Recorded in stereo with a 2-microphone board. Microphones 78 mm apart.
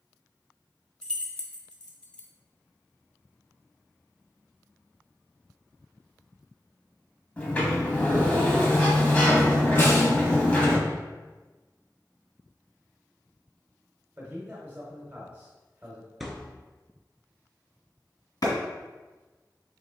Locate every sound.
1.0 s keys jangling: 10° left (ahead or behind), 1.0 m
7.4 s a sliding door: 20° left (ahead or behind), 1.0 m
9.8 s a snare drum: 35° left (ahead or behind), 1.2 m
14.2 s a man speaking: 20° right (ahead or behind), 1.0 m
16.2 s a thud: centre (ahead or behind), 0.7 m
18.4 s a clap: 65° left (ahead or behind), 1.9 m